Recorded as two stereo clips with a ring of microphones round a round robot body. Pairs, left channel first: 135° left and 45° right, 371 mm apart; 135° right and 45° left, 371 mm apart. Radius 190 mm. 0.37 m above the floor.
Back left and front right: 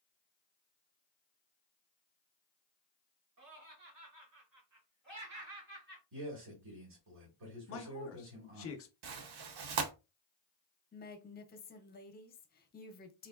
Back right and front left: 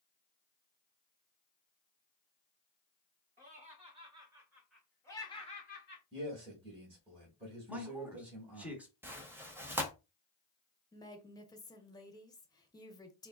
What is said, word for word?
Yes, said Gideon Spilett, but his My reserve does him honor. She ex- Magnificent ladies, you've reduced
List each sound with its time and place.
3.4 s laughter: 20° right, 2.5 m; by 6.0 s 90° right, 1.9 m
6.1 s a man speaking: 30° right, 1.8 m
7.7 s a man speaking: 130° left, 1.0 m
9.0 s tearing paper: 40° right, 0.8 m
10.9 s a woman speaking: 160° left, 0.9 m